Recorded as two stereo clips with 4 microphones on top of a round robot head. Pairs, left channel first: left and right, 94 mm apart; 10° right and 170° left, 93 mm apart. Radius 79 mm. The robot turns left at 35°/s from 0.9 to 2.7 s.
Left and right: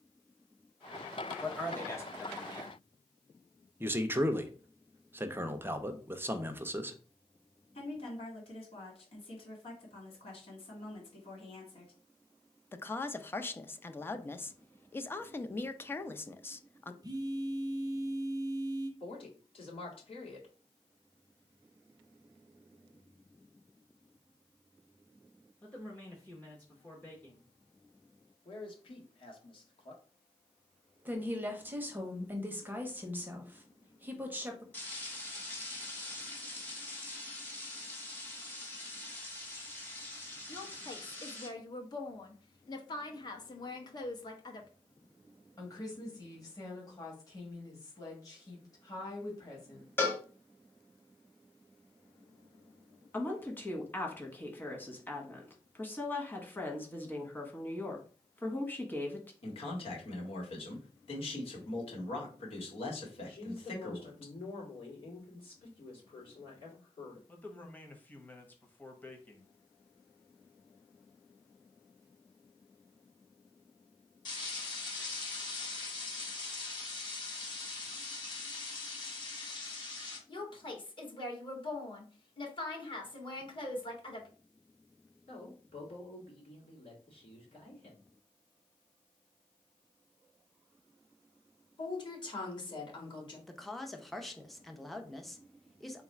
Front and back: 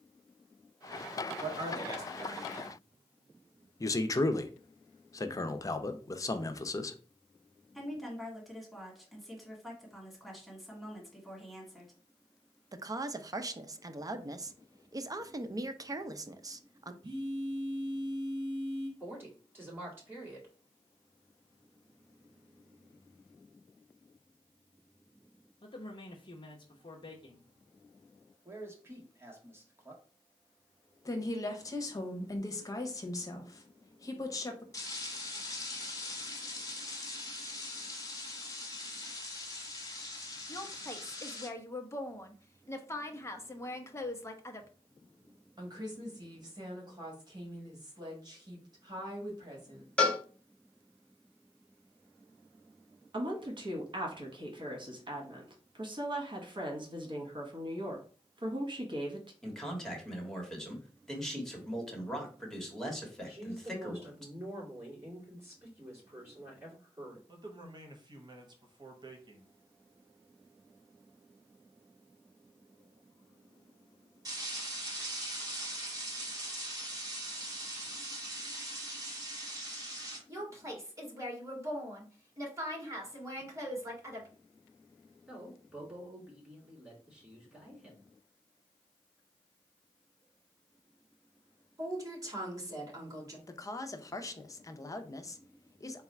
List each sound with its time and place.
1.4 s a man speaking: 160° left, 1.2 m; by 2.8 s 115° left, 1.2 m
3.8 s a man speaking: 35° right, 0.5 m
7.8 s a woman speaking: 80° left, 2 m
12.7 s a woman speaking: 145° left, 0.5 m
17.0 s a phone buzzing: 140° right, 0.6 m
19.0 s a woman speaking: 105° left, 2 m
25.6 s a man speaking: 15° left, 0.8 m
28.4 s a man speaking: 110° left, 1.5 m
31.1 s a woman speaking: 30° right, 0.8 m
34.7 s frying: 25° left, 1.3 m
40.5 s a woman speaking: 50° left, 0.8 m
45.6 s a woman speaking: 135° left, 1.6 m
50.0 s a cowbell: 50° left, 1.1 m
53.1 s a woman speaking: 155° left, 1.3 m
59.4 s a man speaking: 80° left, 1.5 m
63.3 s a woman speaking: 110° left, 2.5 m
67.3 s a man speaking: 155° left, 1.1 m
74.2 s frying: 125° left, 1.9 m
80.3 s a woman speaking: 120° left, 1.9 m
85.3 s a man speaking: 95° left, 3 m
91.8 s a woman speaking: 125° left, 1.8 m
93.5 s a woman speaking: straight ahead, 0.6 m